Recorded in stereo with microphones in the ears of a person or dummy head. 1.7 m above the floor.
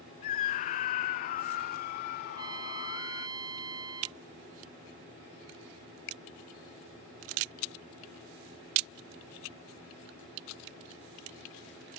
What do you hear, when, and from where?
0.2 s a scream: 45° left (ahead or behind); by 3.3 s 55° left (ahead or behind)
2.3 s a trumpet: 25° right (ahead or behind)
6.1 s a finger snap: 60° left (ahead or behind)